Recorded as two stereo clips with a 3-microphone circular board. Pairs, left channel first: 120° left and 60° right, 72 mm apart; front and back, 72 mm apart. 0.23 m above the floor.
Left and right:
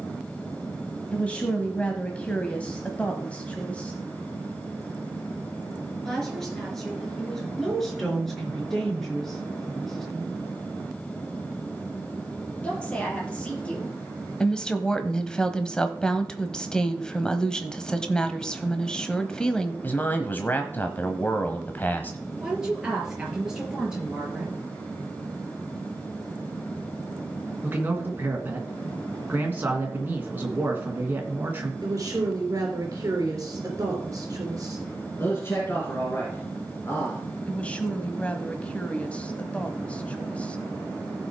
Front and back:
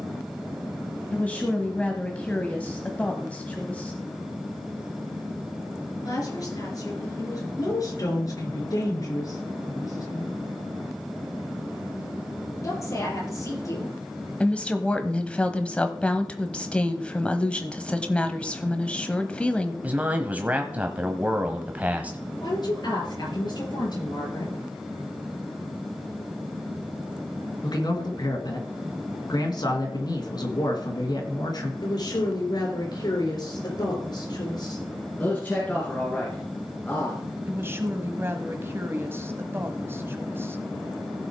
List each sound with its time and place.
1.1 s a woman speaking: 60° left, 1.3 m
6.0 s a woman speaking: 35° left, 4.5 m
7.6 s a woman speaking: 35° left, 4 m
12.6 s a woman speaking: 45° left, 6 m
14.4 s a woman speaking: 55° left, 1.0 m
19.8 s a man speaking: 145° left, 1.1 m
22.4 s a woman speaking: 20° left, 4.5 m
27.6 s a man speaking: straight ahead, 2.5 m
31.8 s a woman speaking: 10° right, 3 m
35.2 s a man speaking: 65° left, 3.5 m
37.5 s a woman speaking: straight behind, 1.4 m